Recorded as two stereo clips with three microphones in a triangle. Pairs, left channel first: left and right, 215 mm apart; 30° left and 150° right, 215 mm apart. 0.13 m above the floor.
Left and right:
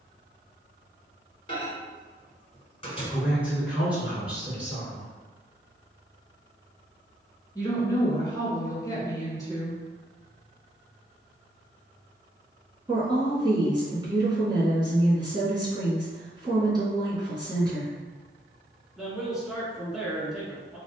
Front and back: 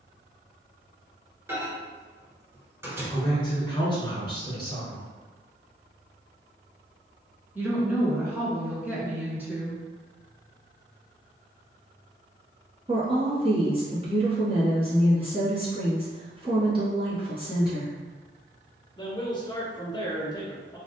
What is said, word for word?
Go back to the council house that I saw. You don't know what a hobble you'll get me into. For all these, the beautiful meadows near the Soda Springs form a delightful center. Then we'll start from there and take a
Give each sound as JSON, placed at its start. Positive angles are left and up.
{"t": 1.5, "sound": "a microwave", "azimuth_deg": 140, "distance_m": 1.1}
{"t": 3.1, "sound": "a man speaking", "azimuth_deg": -15, "distance_m": 1.5}
{"t": 7.5, "sound": "a woman speaking", "azimuth_deg": 140, "distance_m": 1.3}
{"t": 12.9, "sound": "a woman speaking", "azimuth_deg": -130, "distance_m": 1.4}
{"t": 19.0, "sound": "a man speaking", "azimuth_deg": -5, "distance_m": 1.2}